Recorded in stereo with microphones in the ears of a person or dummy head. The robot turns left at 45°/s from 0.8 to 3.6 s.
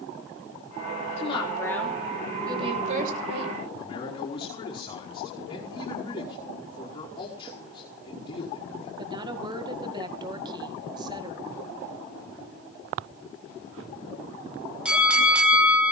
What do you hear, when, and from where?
1.2 s a woman speaking: 35° left, 3.5 m; by 3.5 s 70° right, 3.5 m
3.8 s a man speaking: 30° left (ahead or behind), 5 m
9.0 s a woman speaking: 25° right (ahead or behind), 1.9 m
14.8 s a bell: 5° right (ahead or behind), 2.0 m